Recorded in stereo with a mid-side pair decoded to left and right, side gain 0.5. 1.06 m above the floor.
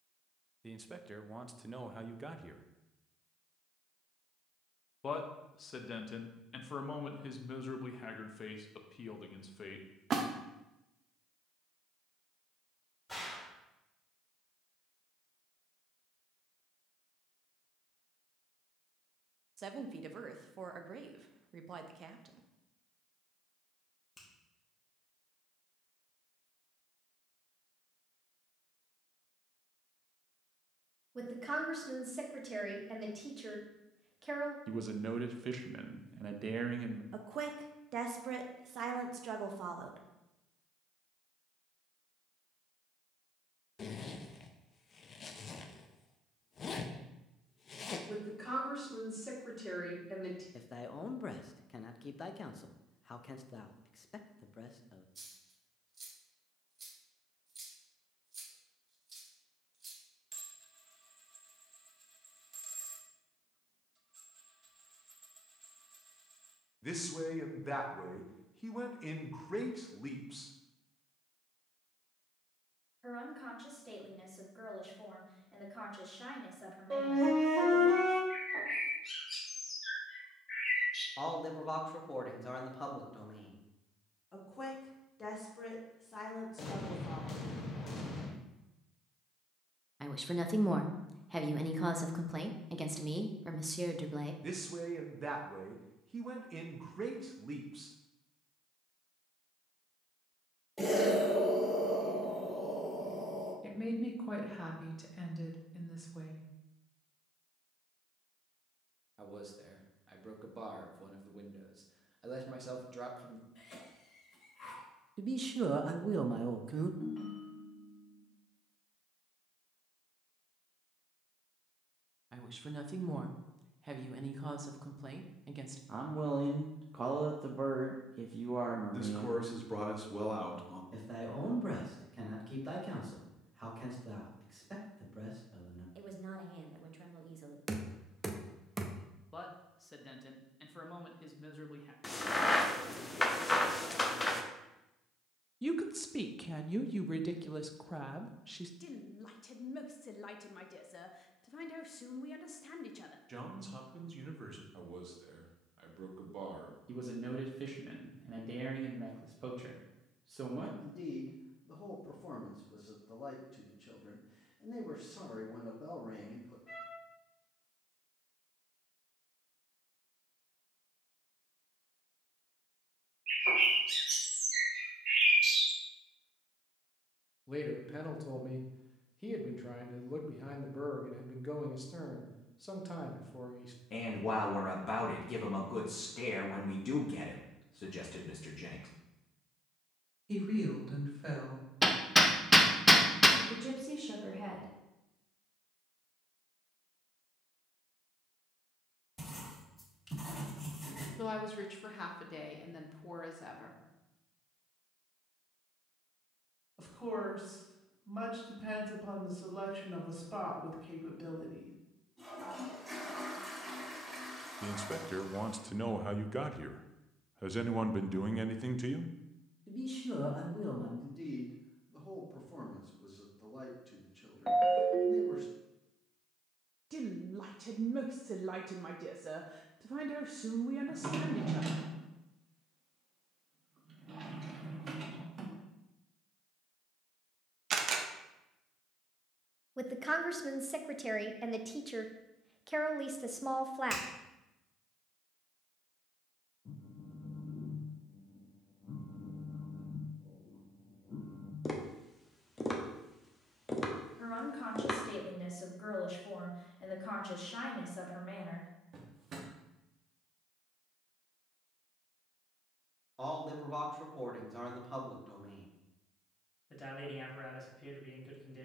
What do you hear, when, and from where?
0.6 s a man speaking: 15° right, 0.6 m
5.0 s a man speaking: 45° left, 0.7 m
10.1 s a splash: 50° right, 0.8 m
13.1 s a gunshot: 10° left, 2 m
19.6 s a woman speaking: 50° right, 0.6 m
24.2 s a finger snap: 30° left, 1.4 m
31.1 s a woman speaking: 25° right, 1.5 m
34.7 s a man speaking: 45° right, 0.7 m
37.1 s a woman speaking: 60° right, 0.7 m
43.8 s a zipper: 45° left, 0.6 m
48.1 s a woman speaking: straight ahead, 2.5 m
50.5 s a man speaking: 40° left, 0.6 m
55.1 s a dropped coin: 40° right, 1.8 m
60.3 s dishes clattering: 30° right, 1.7 m
66.8 s a man speaking: 5° left, 1.0 m
73.0 s a woman speaking: 10° right, 1.8 m
76.9 s a flute: 45° right, 1.6 m
78.3 s a bird: 35° left, 2.0 m
81.2 s a man speaking: 20° left, 1.2 m
84.3 s a woman speaking: 40° left, 1.8 m
86.6 s an explosion: 50° left, 1.1 m
90.0 s a woman speaking: 5° right, 0.7 m
94.4 s a man speaking: 30° right, 0.7 m
100.8 s an explosion: 5° left, 2.5 m
103.6 s a woman speaking: 10° left, 1.3 m
109.2 s a man speaking: 30° right, 1.1 m
113.5 s a cough: 60° left, 2.0 m
115.2 s a man speaking: 40° right, 0.6 m
117.0 s a ringtone: 30° left, 1.1 m
122.3 s a woman speaking: 30° right, 0.7 m
125.9 s a man speaking: 35° right, 0.6 m
128.9 s a man speaking: 5° left, 1.2 m
130.9 s a man speaking: 25° right, 2 m
135.9 s a woman speaking: 60° right, 1.0 m
137.7 s knocking: 15° right, 0.6 m
139.3 s a man speaking: 25° left, 0.8 m
142.0 s a crack: 20° left, 0.7 m
145.6 s a woman speaking: 5° right, 0.6 m
148.8 s a woman speaking: 40° left, 0.6 m
153.3 s a man speaking: 30° right, 1.1 m
154.7 s a man speaking: 65° right, 1.1 m
156.9 s a man speaking: 40° right, 0.9 m
160.8 s a man speaking: 45° left, 1.0 m
166.7 s a trumpet: 20° left, 2.0 m
173.3 s a bird: 60° right, 2 m
177.5 s a man speaking: 15° left, 1.2 m
183.9 s a man speaking: 50° left, 1.0 m
190.3 s a woman speaking: 25° right, 1.9 m
191.8 s hammering: 5° left, 0.6 m
193.4 s a woman speaking: 30° right, 1.4 m
199.2 s writing: 10° left, 2.5 m
201.2 s a woman speaking: 40° left, 1.1 m
206.8 s a woman speaking: straight ahead, 2.5 m
212.2 s a toilet flushing: 10° right, 2.5 m
214.6 s a man speaking: 10° right, 0.5 m
219.7 s a man speaking: 5° right, 2 m
221.0 s a man speaking: 5° left, 1.9 m
224.5 s a ringtone: 15° right, 0.7 m
226.9 s a woman speaking: 35° right, 0.5 m
230.9 s a drawer: 40° right, 0.9 m
237.7 s a camera shutter: 55° right, 0.6 m
239.8 s a woman speaking: 10° right, 0.7 m
243.9 s a finger snap: 15° right, 1.7 m
246.7 s a phone buzzing: 45° left, 0.8 m
251.7 s tapping: 20° left, 0.9 m
254.2 s a woman speaking: 55° left, 1.6 m
258.9 s a drawer: 50° right, 1.2 m
263.2 s a man speaking: 5° right, 1.7 m
266.7 s a man speaking: 30° left, 2 m